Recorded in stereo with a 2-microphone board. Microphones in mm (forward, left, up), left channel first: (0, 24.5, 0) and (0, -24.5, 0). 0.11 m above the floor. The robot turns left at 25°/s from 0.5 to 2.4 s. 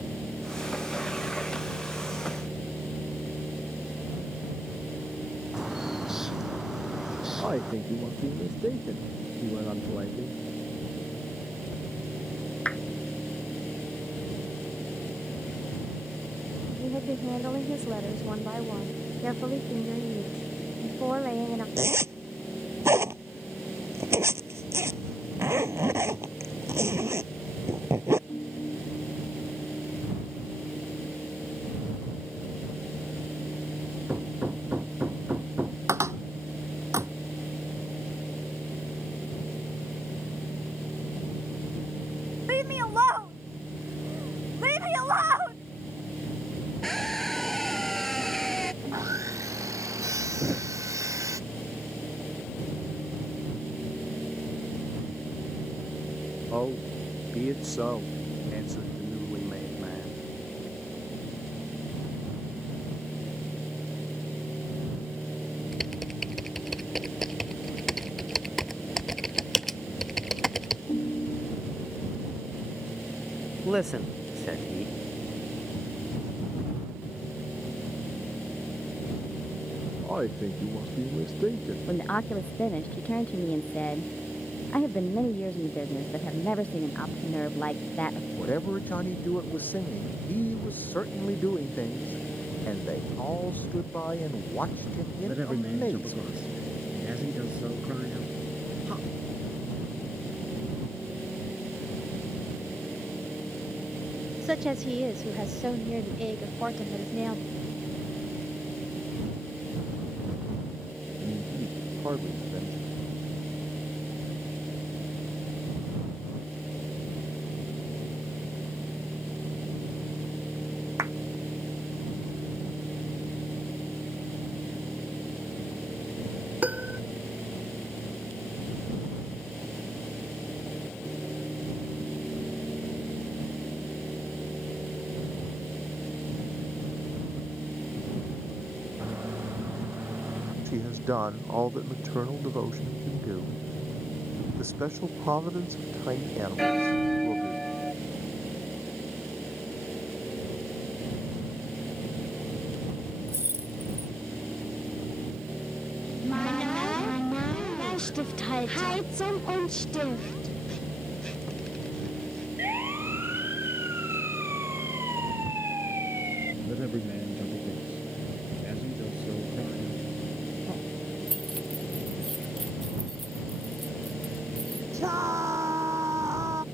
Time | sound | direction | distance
5.5 | a bird | 10° right (ahead or behind) | ?
7.4 | a man speaking | 15° right (ahead or behind) | ?
12.7 | a clap | 20° left (ahead or behind) | ?
16.8 | a woman speaking | 15° right (ahead or behind) | ?
21.8 | a zipper | 60° right (ahead or behind) | ?
28.3 | a ringtone | 70° left (ahead or behind) | ?
34.1 | hammering | 30° right (ahead or behind) | ?
35.9 | a cupboard door | 65° right (ahead or behind) | ?
42.5 | a shout | 50° right (ahead or behind) | ?
46.8 | a scream | 5° left (ahead or behind) | ?
48.8 | sawing | 85° right | ?
50.4 | a thud | 15° right (ahead or behind) | ?
56.5 | a man speaking | 5° right (ahead or behind) | ?
65.7 | typing on a keyboard | 5° left (ahead or behind) | ?
70.9 | a ringtone | 55° left (ahead or behind) | ?
73.6 | a man speaking | 5° right (ahead or behind) | ?
80.0 | a man speaking | 5° right (ahead or behind) | ?
81.9 | a woman speaking | 25° left (ahead or behind) | ?
88.4 | a man speaking | 35° left (ahead or behind) | ?
95.2 | a man speaking | 25° right (ahead or behind) | ?
104.4 | a woman speaking | 10° right (ahead or behind) | ?
111.2 | a man speaking | 70° right (ahead or behind) | ?
121.0 | a clap | 65° right (ahead or behind) | ?
126.6 | a piano | 30° right (ahead or behind) | ?
139.0 | a microwave | 45° right (ahead or behind) | ?
140.7 | a man speaking | 55° right (ahead or behind) | ?
146.6 | a bell | 5° left (ahead or behind) | ?
153.3 | keys jangling | 55° right (ahead or behind) | ?
156.0 | a cupboard door | 15° left (ahead or behind) | ?
162.6 | a siren | 45° right (ahead or behind) | ?
166.6 | a man speaking | 25° right (ahead or behind) | ?
171.3 | keys jangling | 5° left (ahead or behind) | ?
174.9 | a scream | 70° right (ahead or behind) | ?